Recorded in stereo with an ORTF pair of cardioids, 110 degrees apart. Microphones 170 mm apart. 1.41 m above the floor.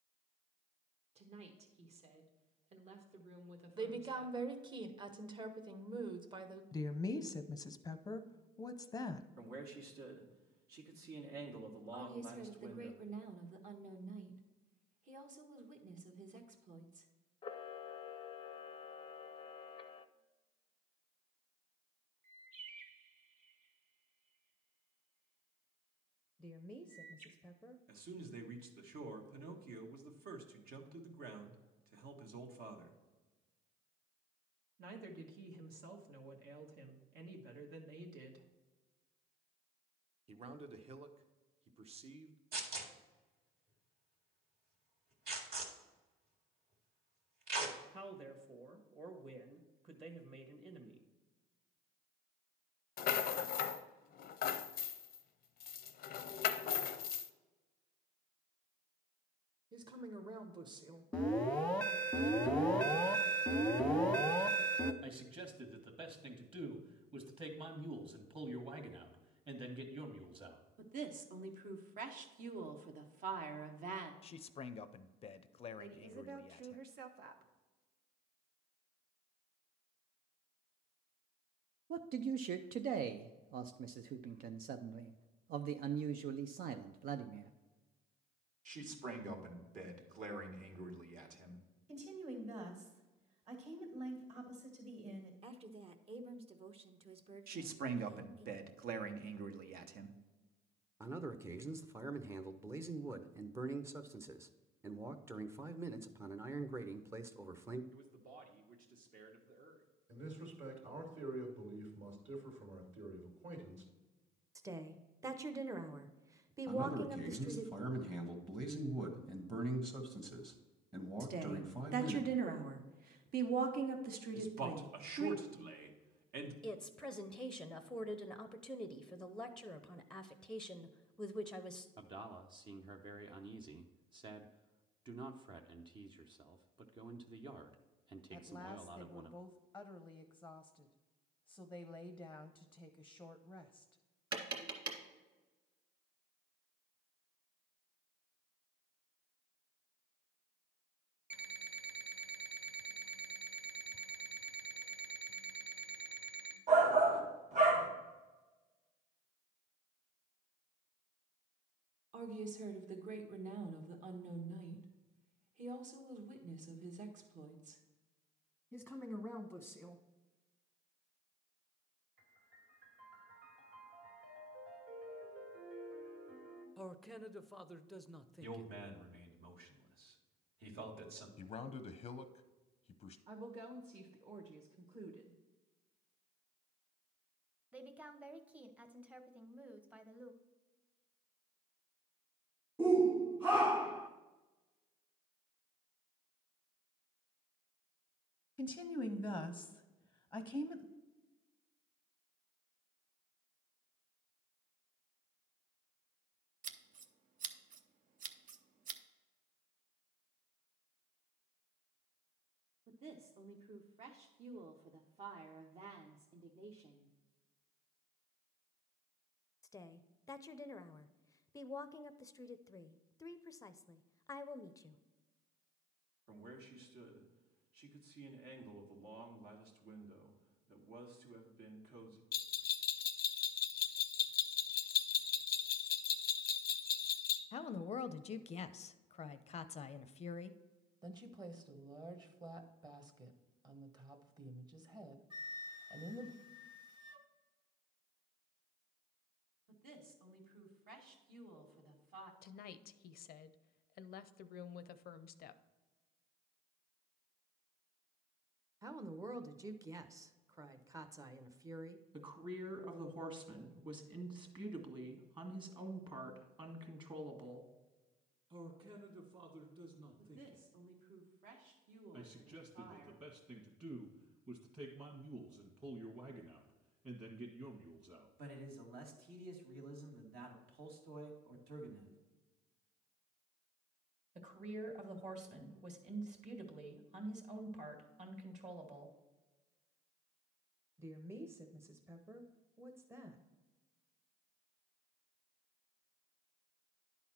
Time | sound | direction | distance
1.1 | a woman speaking | 40° right | 1.2 m
3.8 | a woman speaking | 25° right | 1.1 m
6.7 | a woman speaking | 20° left | 0.7 m
9.4 | a man speaking | 65° right | 2 m
11.9 | a woman speaking | 45° right | 1.6 m
17.4 | a camera shutter | 30° left | 0.5 m
22.2 | a bird | 50° right | 1.4 m
26.4 | a woman speaking | 5° left | 0.6 m
27.9 | a man speaking | 60° right | 1.5 m
34.8 | a woman speaking | 70° right | 1.3 m
40.3 | a man speaking | 35° right | 0.9 m
42.5 | tearing paper | 65° right | 2.5 m
47.9 | a man speaking | 35° right | 1.6 m
53.0 | a rattle | 60° left | 0.6 m
59.7 | a woman speaking | 25° right | 1.0 m
61.1 | an alarm | 5° left | 0.8 m
65.0 | a man speaking | 30° right | 1.8 m
70.8 | a woman speaking | 55° right | 1.3 m
74.2 | a man speaking | 35° left | 0.5 m
75.8 | a woman speaking | 65° right | 1.2 m
81.9 | a man speaking | 55° right | 0.5 m
88.7 | a man speaking | 50° right | 1.8 m
91.9 | a woman speaking | 40° right | 2 m
95.4 | a woman speaking | 35° right | 1.0 m
97.5 | a man speaking | 60° right | 1.0 m
101.0 | a man speaking | 15° right | 0.7 m
107.9 | a man speaking | 55° right | 1.8 m
110.1 | a man speaking | 40° right | 2.0 m
114.5 | a woman speaking | 20° right | 0.8 m
116.7 | a man speaking | 25° right | 1.4 m
121.2 | a woman speaking | 60° right | 1.2 m
124.3 | a man speaking | 60° right | 1.5 m
126.6 | a woman speaking | 5° left | 0.7 m
132.0 | a man speaking | 30° right | 0.6 m
138.3 | a woman speaking | 10° left | 0.7 m
144.3 | tapping | 25° right | 1.9 m
151.3 | an alarm clock | 40° right | 2 m
156.7 | a shout | 45° right | 1.8 m
162.1 | a woman speaking | 45° right | 1.5 m
168.7 | a woman speaking | 5° right | 1.0 m
172.2 | a piano | 60° right | 2.5 m
176.8 | a man speaking | straight ahead | 0.6 m
178.4 | a man speaking | 65° right | 2.5 m
181.4 | a man speaking | 35° left | 0.6 m
183.3 | a woman speaking | 40° right | 1.5 m
187.7 | a woman speaking | 10° right | 0.9 m
192.8 | a shout | 15° right | 0.6 m
198.6 | a woman speaking | 10° left | 0.7 m
206.6 | scissors | 50° right | 0.7 m
212.9 | a woman speaking | 35° right | 0.9 m
219.6 | a woman speaking | 20° left | 0.5 m
226.3 | a man speaking | 70° right | 2 m
232.3 | a bell | 70° left | 0.7 m
237.5 | a woman speaking | 40° left | 0.6 m
241.0 | a woman speaking | 25° right | 1.2 m
245.3 | a flute | 30° right | 0.9 m
249.7 | a woman speaking | 60° right | 2.5 m
252.4 | a woman speaking | 60° left | 0.6 m
258.8 | a woman speaking | 20° right | 0.8 m
262.1 | a woman speaking | 25° right | 1.8 m
268.5 | a man speaking | 30° right | 2.0 m
270.2 | a woman speaking | 55° right | 1.4 m
272.1 | a man speaking | 25° right | 1.6 m
278.4 | a man speaking | 65° right | 2.5 m
284.4 | a woman speaking | 45° right | 2 m
291.0 | a woman speaking | 15° right | 0.9 m